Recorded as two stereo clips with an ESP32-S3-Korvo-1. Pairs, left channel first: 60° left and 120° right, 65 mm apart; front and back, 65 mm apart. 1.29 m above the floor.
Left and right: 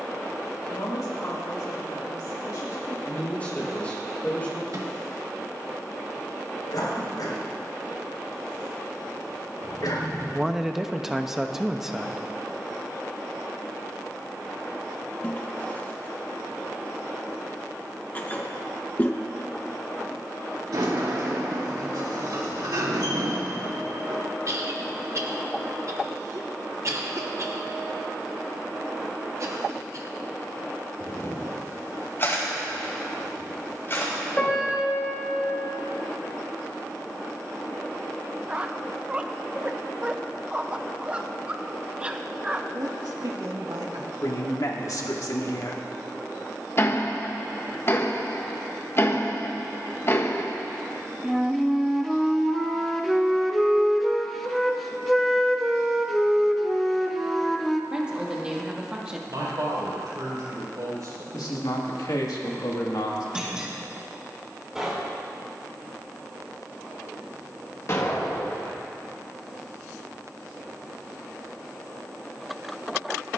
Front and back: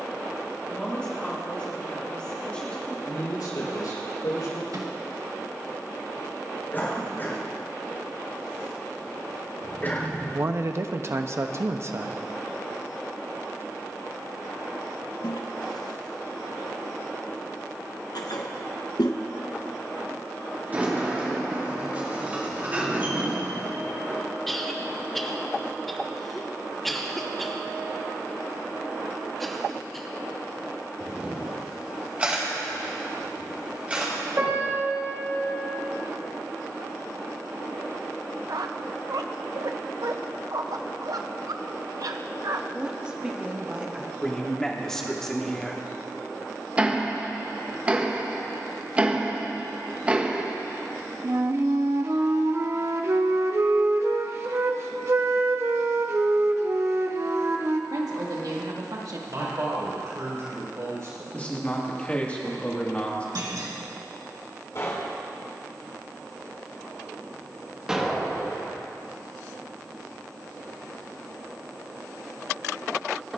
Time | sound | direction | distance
0.7 | a woman speaking | 75° left | 2 m
3.1 | a man speaking | 10° right | 5 m
4.7 | a microwave | 155° right | 1.6 m
6.7 | a cough | 60° left | 4 m
10.3 | a man speaking | 155° left | 0.7 m
15.2 | a toilet flushing | 5° right | 1.0 m
20.7 | a sliding door | 115° right | 2.5 m
24.5 | a cough | 85° right | 1.2 m
31.0 | a camera shutter | 110° left | 4.5 m
34.4 | a piano | 125° left | 5.5 m
38.5 | a squeak | 170° left | 0.6 m
42.7 | a woman speaking | 105° right | 1.7 m
44.2 | a man speaking | 80° left | 1.5 m
46.8 | ticking | 110° left | 1.0 m
51.2 | a flute | 145° left | 0.8 m
57.9 | a woman speaking | 165° left | 2 m
59.3 | a man speaking | 145° right | 5 m
61.3 | a man speaking | 70° left | 2.0 m
63.4 | a clunk | 160° left | 1.9 m
64.8 | knocking | 40° right | 3 m
67.9 | an explosion | 100° left | 1.7 m